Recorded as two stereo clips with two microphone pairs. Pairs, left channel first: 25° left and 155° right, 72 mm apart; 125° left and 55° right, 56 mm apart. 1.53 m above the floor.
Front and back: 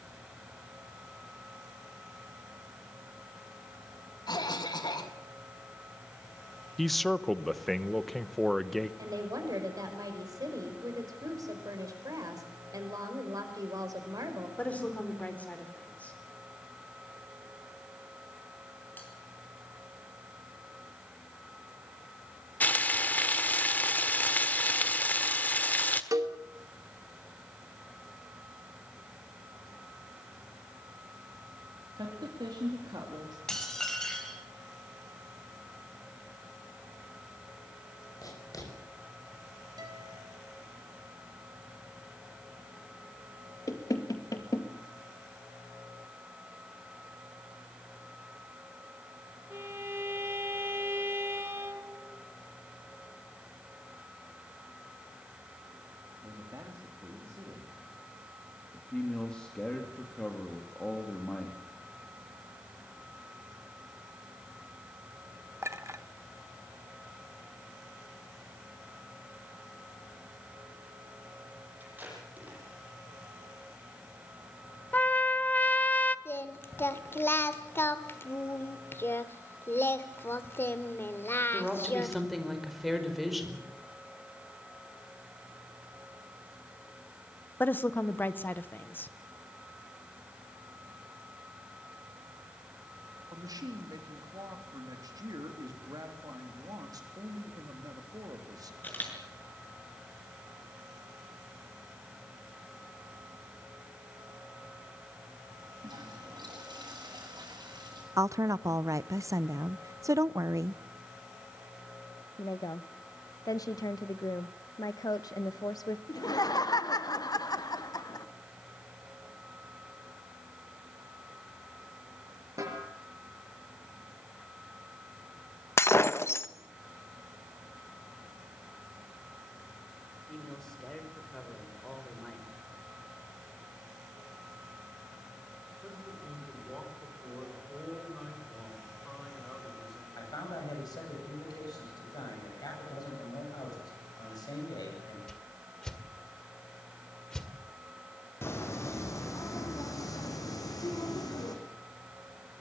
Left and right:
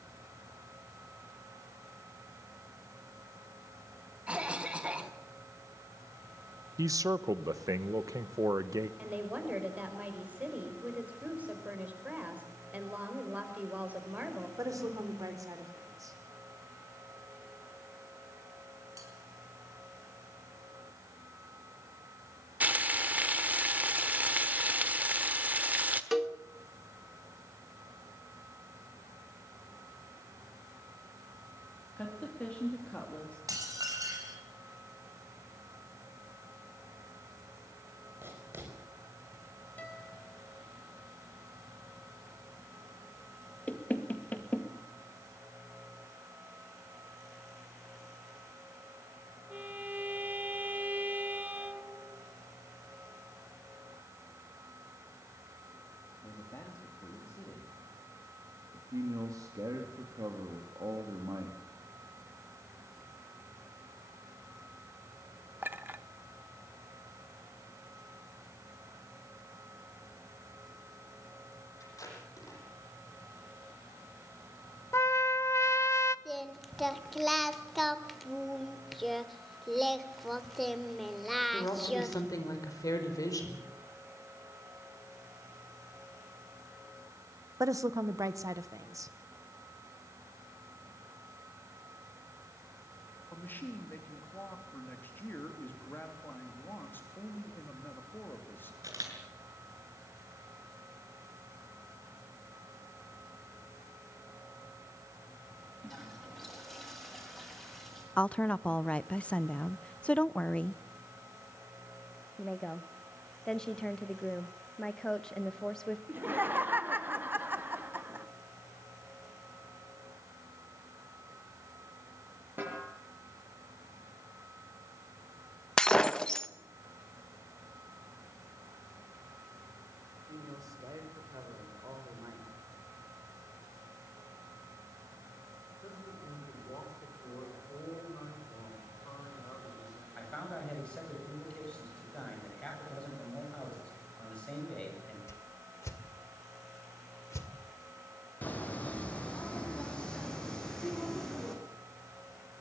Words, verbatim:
He circled the thing, looking for a gate. And they wondered at that mighty city, with its roofs of burnished brass, and long and lofty walls of marble. Let us look on the bright side of things. Cut the fish into cutlets. Females scattered for cover with all their might. There ought to be something like a fair division. Let us look on the bright side of things. A machine making cloth for next year is gratifying wants only in a metaphorical sense. I'll turn up all right by sundown, so don't worry. You may go. Then she turned to the groom. My coach and the four swift... I found I had accepted invitations to dine at half a dozen or more houses on the same day, and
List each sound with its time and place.
4.3 s a cough: 15° left, 3 m
6.8 s a man speaking: 60° right, 1.1 m
9.0 s a woman speaking: 120° right, 5 m
14.6 s a woman speaking: 45° right, 4 m
19.0 s a bell: 40° right, 5 m
22.6 s frying: 20° right, 1.3 m
26.1 s a cowbell: 145° right, 1.2 m
32.0 s a woman speaking: 170° right, 3.5 m
33.5 s dishes clattering: 55° right, 5.5 m
38.2 s writing: 10° right, 5 m
39.8 s a guitar: 175° right, 4 m
43.7 s knocking: 60° left, 2 m
49.5 s a violin: 110° right, 1.6 m
56.2 s a man speaking: 160° left, 3.5 m
58.7 s a man speaking: 50° right, 2.5 m
65.6 s a clink: 105° right, 1.0 m
71.8 s tape being pulled: 140° left, 8.5 m
74.9 s a trumpet: 90° left, 0.6 m
76.2 s singing: 35° left, 1.4 m
81.5 s a woman speaking: 115° left, 4.5 m
87.6 s a woman speaking: 35° right, 1.2 m
93.3 s a man speaking: straight behind, 3.5 m
98.8 s a camera shutter: 35° right, 6.5 m
105.8 s a toilet flushing: 150° right, 7.5 m
108.2 s a woman speaking: 175° right, 0.6 m
112.4 s a woman speaking: 45° left, 1.1 m
116.1 s laughter: straight ahead, 1.3 m
122.6 s a snare drum: 110° right, 6 m
125.8 s breaking glass: 55° left, 0.9 m
130.1 s a man speaking: 55° right, 4.5 m
135.8 s a man speaking: 110° left, 6 m
140.2 s a man speaking: 50° left, 9.5 m
145.3 s a whoosh: 105° left, 2 m
148.4 s footsteps: 70° left, 2.5 m; by 151.6 s 45° left, 4 m